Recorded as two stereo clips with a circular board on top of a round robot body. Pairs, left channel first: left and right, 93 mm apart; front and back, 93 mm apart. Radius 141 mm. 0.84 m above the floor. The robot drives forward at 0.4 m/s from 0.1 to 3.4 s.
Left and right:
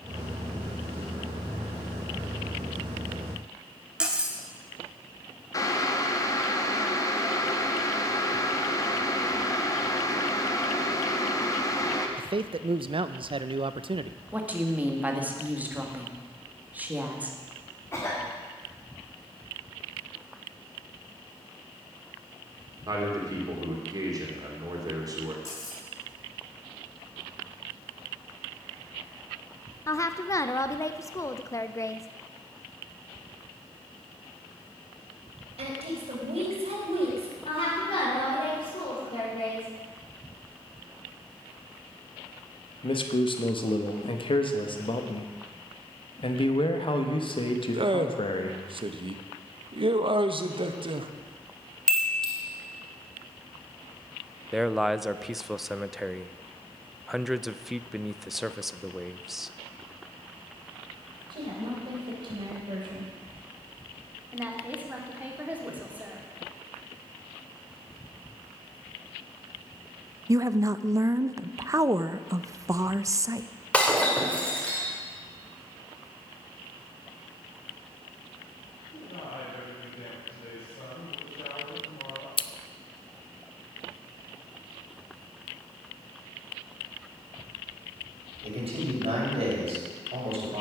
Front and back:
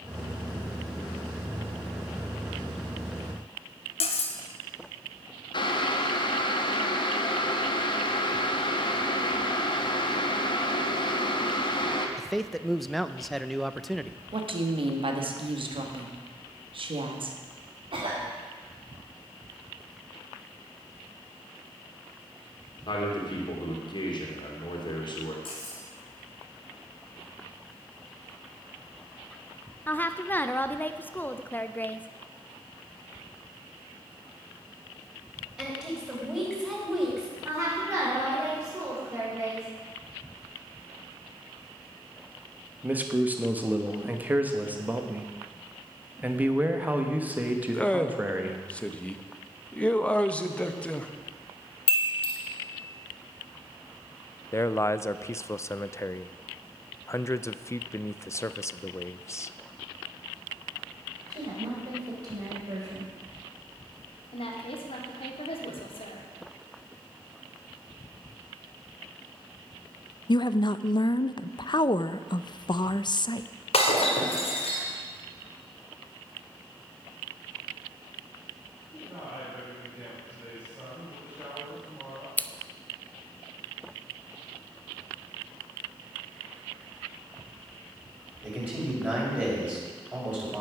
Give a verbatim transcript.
Faith that moves mountains had a new opportunity. What do you mean by this eavesdropping? She asked. None of the people who occasion a northern resort. I'll have to run or I'll be late for school, declared Grace. And it takes the weeks and weeks. I'll have to run or I'll be late for school, declared Grace. Miss Bruce knows little and cares less about me. And beware how you say to the uh, contrary, said he. You are the doctor. There lies our peaceful cemetery, hundreds of feet beneath the surface of the waves. She had not been fit to marry Bertram. In that case, we'll have to pay for his whistle, sir. You have not learned the power of far sight. It continued nine days, almost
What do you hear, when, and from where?
4.0 s cutlery clinking: 10° right, 1.0 m
5.5 s boiling: 35° left, 1.4 m
12.2 s a man speaking: 90° right, 0.5 m
14.3 s a woman speaking: 165° right, 1.9 m
17.9 s a cough: 155° left, 2.5 m
22.9 s a man speaking: 40° right, 2.5 m
25.4 s cutlery clinking: 35° left, 6.5 m
29.9 s a woman speaking: 60° left, 0.7 m
35.6 s a woman speaking: 95° right, 4.5 m
37.5 s a woman speaking: 105° left, 3.5 m
42.8 s a man speaking: 110° left, 1.5 m
47.7 s a man speaking: 75° right, 1.0 m
51.9 s a chime: 5° left, 1.6 m
54.5 s a man speaking: 5° right, 0.6 m
61.3 s a woman speaking: 130° right, 4.5 m
64.3 s a woman speaking: 15° right, 2.5 m
70.3 s a woman speaking: 35° right, 0.5 m
73.7 s breaking glass: 10° left, 2 m
78.9 s a man speaking: 105° left, 5 m
82.4 s scissors: 70° left, 0.7 m
88.4 s a man speaking: 105° right, 6 m